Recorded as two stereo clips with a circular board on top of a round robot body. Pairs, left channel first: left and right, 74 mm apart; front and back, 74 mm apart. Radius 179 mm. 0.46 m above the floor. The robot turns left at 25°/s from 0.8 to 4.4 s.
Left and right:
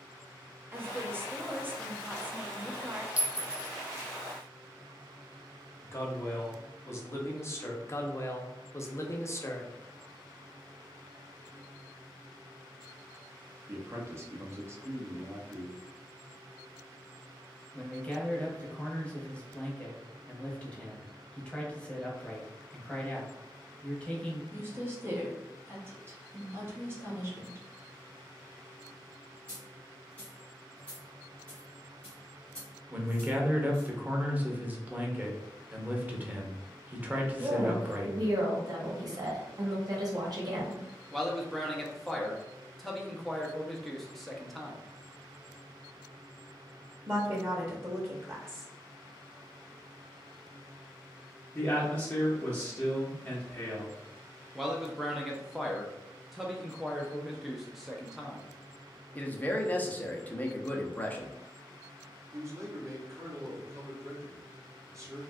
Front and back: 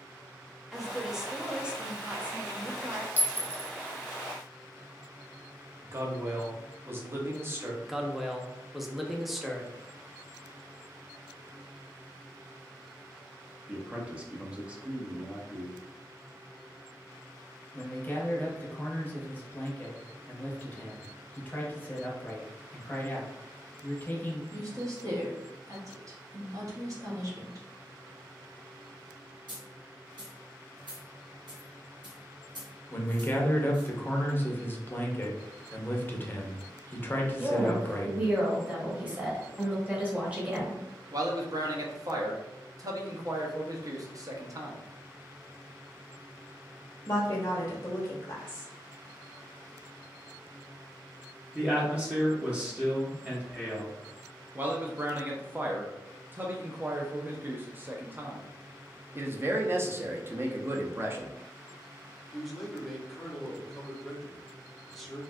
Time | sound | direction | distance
0.7 | a woman speaking | 95° right | 0.8 m
3.2 | a clink | 145° right | 0.7 m
5.8 | a man speaking | 130° left | 1.1 m
7.8 | a man speaking | 90° left | 0.8 m
13.7 | a man speaking | 115° right | 0.8 m
17.7 | a man speaking | 35° left | 1.1 m
24.5 | a woman speaking | 145° right | 1.4 m
29.5 | a dropped coin | 165° left | 1.4 m
32.9 | a man speaking | 40° right | 0.9 m
37.4 | a woman speaking | 110° right | 1.5 m
41.1 | a man speaking | straight behind | 0.9 m
47.1 | a woman speaking | 40° right | 1.0 m
51.5 | a man speaking | 125° left | 1.1 m
54.5 | a man speaking | 175° right | 0.7 m
59.1 | a man speaking | 145° left | 0.8 m
62.3 | a man speaking | 90° right | 1.2 m